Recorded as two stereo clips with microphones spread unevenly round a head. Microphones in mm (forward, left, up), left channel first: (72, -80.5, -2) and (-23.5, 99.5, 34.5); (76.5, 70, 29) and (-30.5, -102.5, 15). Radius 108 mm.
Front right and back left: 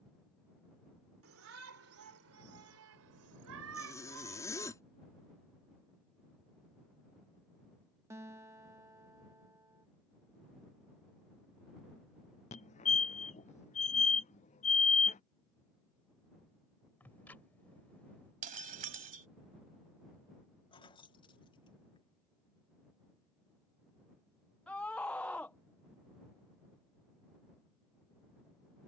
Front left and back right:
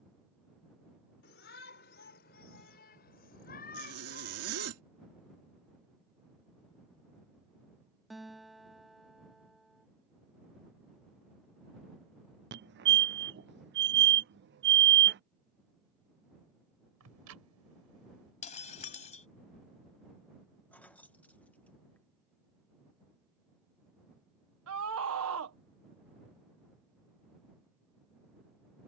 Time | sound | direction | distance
1.2 | a shout | 105° left | ?
3.7 | a zipper | 145° right | ?
8.1 | a guitar | 140° left | ?
12.5 | a fire alarm | 110° right | ?
17.0 | ticking | 150° right | ?
18.4 | breaking glass | 100° left | ?
20.7 | keys jangling | 5° right | ?
24.7 | a scream | 150° right | ?